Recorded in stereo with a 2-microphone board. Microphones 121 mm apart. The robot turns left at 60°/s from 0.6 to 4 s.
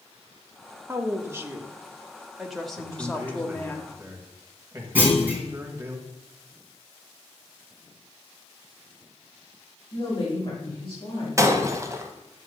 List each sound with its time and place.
0.9 s a woman speaking: 20° right (ahead or behind), 0.8 m; by 3.8 s 20° left (ahead or behind), 0.8 m
2.8 s a man speaking: 40° left, 2.0 m; by 6.0 s 30° right, 2.0 m
5.0 s a clunk: 15° right (ahead or behind), 3.5 m
9.9 s a woman speaking: 45° left (ahead or behind), 2.5 m
11.4 s breaking glass: 25° right (ahead or behind), 0.9 m